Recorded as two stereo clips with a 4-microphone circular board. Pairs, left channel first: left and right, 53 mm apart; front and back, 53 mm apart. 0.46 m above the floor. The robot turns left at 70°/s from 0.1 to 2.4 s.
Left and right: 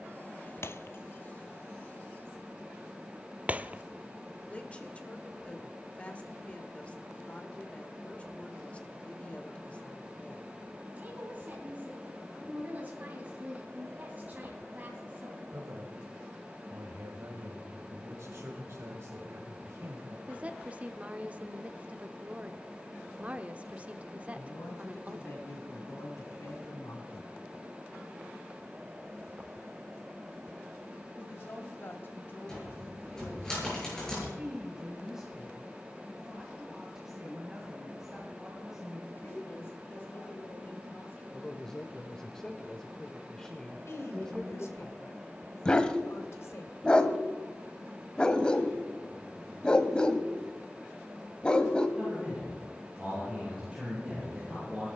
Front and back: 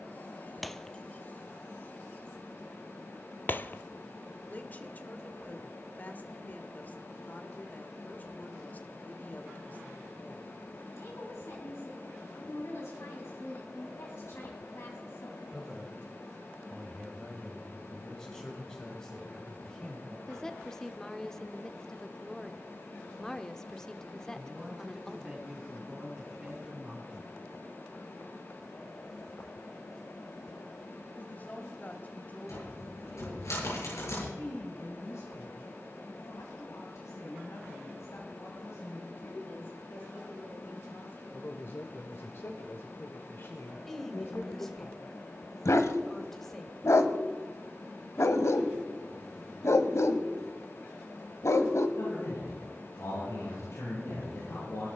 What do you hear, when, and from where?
0.6 s breaking glass: 85° left, 0.6 m; by 3.8 s 35° right, 0.6 m
4.5 s a woman speaking: 35° left, 1.7 m
10.9 s a woman speaking: 30° right, 3.5 m
15.5 s a man speaking: 80° right, 2.0 m
20.3 s a woman speaking: 70° right, 0.9 m
24.3 s a man speaking: 100° left, 5 m
31.2 s a woman speaking: 50° left, 2.5 m
32.5 s a cupboard door: 15° left, 10 m
34.4 s a woman speaking: 5° right, 2.5 m
39.1 s a woman speaking: 45° left, 8.5 m
41.3 s a man speaking: 15° left, 1.2 m
43.9 s a woman speaking: 80° left, 2.5 m
45.6 s a dog barking: 20° left, 1.1 m
52.0 s a man speaking: 5° right, 10 m